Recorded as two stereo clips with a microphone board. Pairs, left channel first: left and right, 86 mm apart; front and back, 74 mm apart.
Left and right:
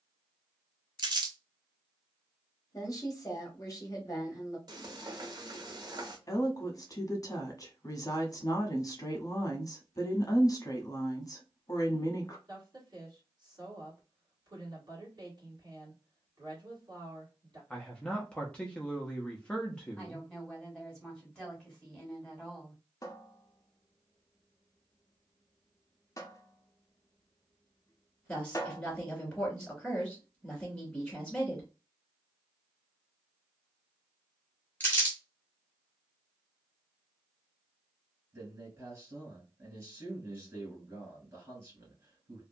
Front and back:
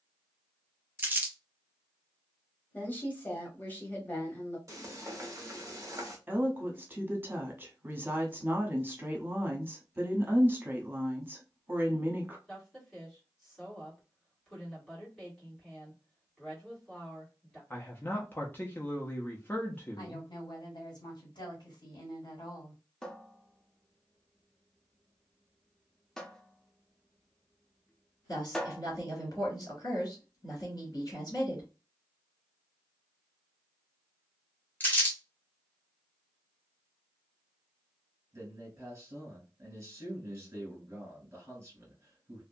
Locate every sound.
1.0 s crumpling: 115° right, 0.6 m
2.7 s a woman speaking: 55° left, 1.0 m
4.7 s frying: 130° right, 0.8 m
6.3 s a woman speaking: 125° left, 0.8 m
12.5 s a woman speaking: 90° right, 1.8 m
17.7 s a man speaking: 20° left, 0.5 m
20.0 s a woman speaking: straight ahead, 1.4 m
23.0 s a cupboard door: 75° left, 0.5 m
28.3 s a woman speaking: 5° left, 1.6 m
34.8 s crumpling: 40° left, 1.1 m
38.3 s a man speaking: 135° right, 1.7 m